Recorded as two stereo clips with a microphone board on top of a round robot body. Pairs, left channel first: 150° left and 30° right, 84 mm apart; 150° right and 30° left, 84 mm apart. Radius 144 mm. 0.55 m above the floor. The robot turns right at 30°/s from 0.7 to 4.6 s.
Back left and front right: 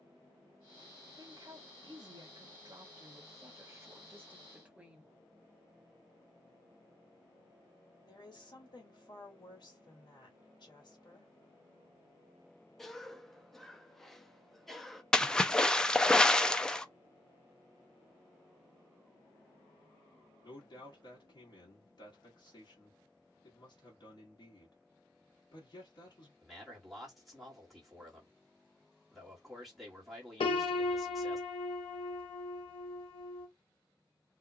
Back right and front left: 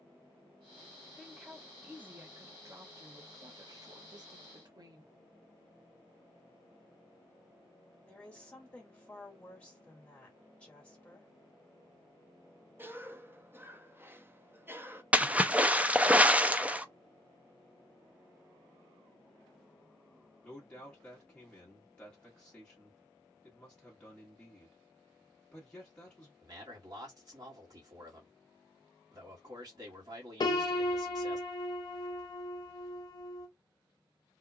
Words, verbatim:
Think how easy I could have dropped him with such a short distance between. There is something far worse than that, Jasper. No doubt that came in, that vexation. It must have done indeed. But yet that was... The matter had lost its novelty for them. Though, of course, they were vitally interested in the success...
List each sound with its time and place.
1.2 s a woman speaking: 60° right, 1.0 m; by 5.1 s 40° left, 1.0 m
8.1 s a woman speaking: 135° left, 1.6 m
12.8 s a cough: 65° left, 0.7 m
15.1 s a splash: 80° left, 0.5 m
20.4 s a man speaking: 135° left, 1.3 m
26.4 s a man speaking: 60° left, 1.8 m
30.4 s a piano: 165° left, 0.5 m